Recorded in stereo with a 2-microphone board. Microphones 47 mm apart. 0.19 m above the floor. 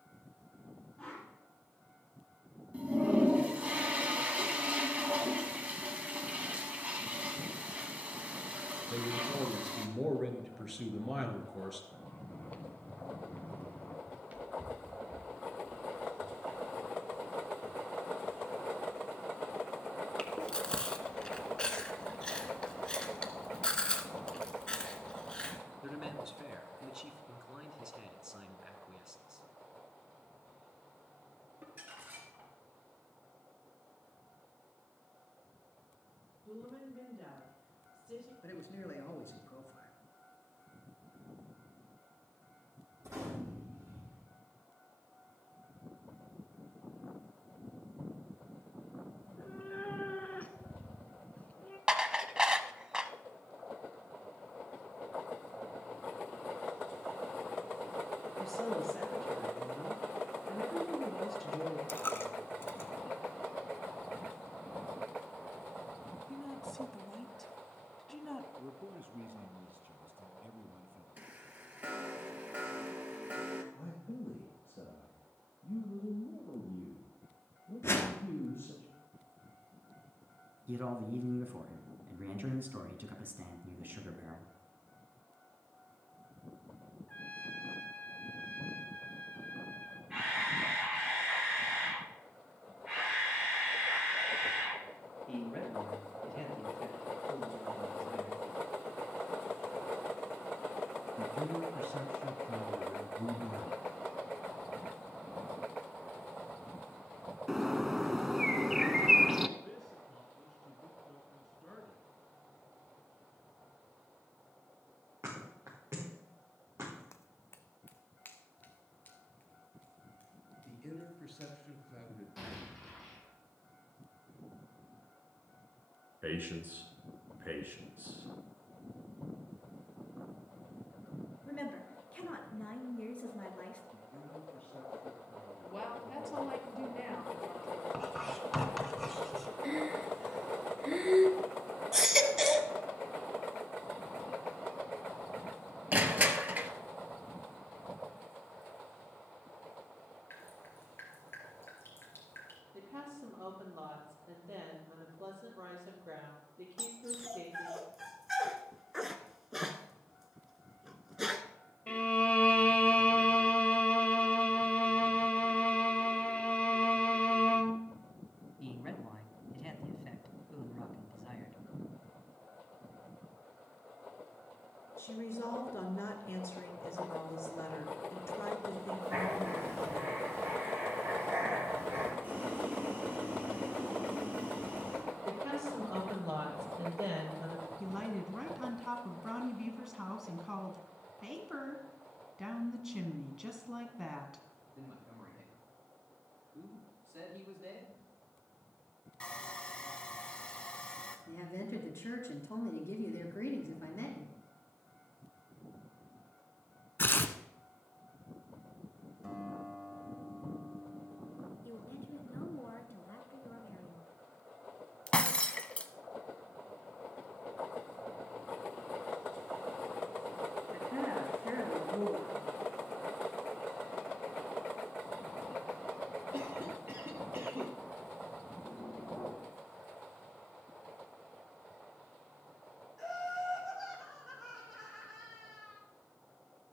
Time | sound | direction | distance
1.0 | a whoosh | 15° left (ahead or behind) | 7 m
2.7 | a toilet flushing | 30° right (ahead or behind) | 1.6 m
8.9 | a man speaking | centre (ahead or behind) | 3 m
11.9 | snoring | 40° left (ahead or behind) | 1.4 m
14.1 | running footsteps | 40° right (ahead or behind) | 1.9 m
20.2 | chewing | 20° left (ahead or behind) | 1.3 m
25.8 | a man speaking | 15° right (ahead or behind) | 1.5 m
31.6 | crumpling | 50° right (ahead or behind) | 4 m
36.5 | a woman speaking | 15° right (ahead or behind) | 7.5 m
38.4 | a man speaking | 60° left (ahead or behind) | 2.5 m
43.0 | a gunshot | 80° right | 5 m
49.2 | a cat meowing | 30° left (ahead or behind) | 1.1 m
51.9 | dishes clattering | 15° right (ahead or behind) | 0.7 m
58.4 | a woman speaking | 5° left (ahead or behind) | 4 m
61.9 | a dropped coin | 50° left (ahead or behind) | 0.7 m
66.3 | a woman speaking | 10° left (ahead or behind) | 1.0 m
68.6 | a man speaking | 40° right (ahead or behind) | 1.4 m
71.2 | a chime | 35° right (ahead or behind) | 1.6 m
73.7 | a man speaking | 40° left (ahead or behind) | 7 m
77.8 | a whoosh | 65° left (ahead or behind) | 2 m
80.7 | a man speaking | 45° right (ahead or behind) | 2 m
87.1 | a trumpet | 35° left (ahead or behind) | 1.5 m
90.1 | a camera shutter | 15° right (ahead or behind) | 7 m
95.3 | a man speaking | 10° left (ahead or behind) | 5 m
101.2 | a man speaking | 50° right (ahead or behind) | 2.5 m
107.5 | a bird | 10° right (ahead or behind) | 0.8 m
109.6 | a man speaking | 5° left (ahead or behind) | 2 m
115.2 | a thud | 65° right (ahead or behind) | 6 m
117.1 | footsteps | 75° left (ahead or behind) | 0.5 m
120.7 | a man speaking | centre (ahead or behind) | 3.5 m
122.4 | an explosion | centre (ahead or behind) | 7 m
126.2 | a man speaking | 45° right (ahead or behind) | 1.8 m
131.4 | a woman speaking | 25° left (ahead or behind) | 3 m
133.9 | a man speaking | 30° left (ahead or behind) | 7.5 m
135.7 | a woman speaking | centre (ahead or behind) | 3.5 m
137.9 | writing | centre (ahead or behind) | 2.5 m
139.6 | breathing | 15° right (ahead or behind) | 1.2 m
141.9 | a baby crying | 10° right (ahead or behind) | 1.2 m
145.9 | crushing | 35° right (ahead or behind) | 1.1 m
150.3 | dripping | 50° left (ahead or behind) | 3.5 m
152.7 | a woman speaking | 80° right | 5.5 m
156.8 | a dog barking | 10° right (ahead or behind) | 1.1 m
161.9 | a violin | 25° left (ahead or behind) | 1.5 m
168.6 | a man speaking | 10° left (ahead or behind) | 1.4 m
175.0 | a woman speaking | 60° left (ahead or behind) | 2.5 m
179.0 | writing | 50° right (ahead or behind) | 7.5 m
182.2 | boiling | 40° right (ahead or behind) | 3.5 m
185.2 | a woman speaking | 75° right (ahead or behind) | 5.5 m
187.8 | a woman speaking | 10° right (ahead or behind) | 1.4 m
194.8 | a man speaking | 50° right (ahead or behind) | 8 m
199.2 | sawing | 20° left (ahead or behind) | 1.7 m
201.3 | a woman speaking | 65° left (ahead or behind) | 3 m
207.0 | tearing paper | 50° left (ahead or behind) | 0.9 m
209.2 | a guitar | 10° right (ahead or behind) | 2.0 m
211.6 | a woman speaking | 55° left (ahead or behind) | 1.9 m
215.1 | breaking glass | 25° left (ahead or behind) | 0.9 m
220.7 | a woman speaking | 45° right (ahead or behind) | 3 m
226.3 | a cough | 50° right (ahead or behind) | 3.5 m
228.6 | knocking | 10° left (ahead or behind) | 8 m
233.0 | laughter | 5° right (ahead or behind) | 8 m